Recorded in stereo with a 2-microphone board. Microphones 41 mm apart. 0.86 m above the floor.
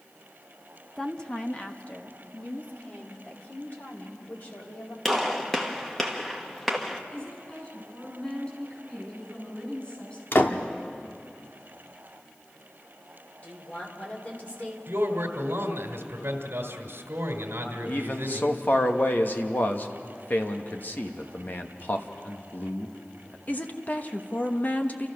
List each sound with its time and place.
1.0 s a woman speaking: 10° left (ahead or behind), 0.7 m; by 5.0 s 50° left (ahead or behind), 3.5 m
5.0 s a gunshot: 10° left (ahead or behind), 1.4 m
7.1 s a woman speaking: 30° left (ahead or behind), 8 m
10.3 s a door slam: 60° left (ahead or behind), 1.2 m
13.4 s a woman speaking: 35° left (ahead or behind), 3.5 m
14.9 s a man speaking: 70° right (ahead or behind), 2 m
17.9 s a man speaking: 50° left (ahead or behind), 1.3 m
23.5 s a woman speaking: 40° left (ahead or behind), 1.1 m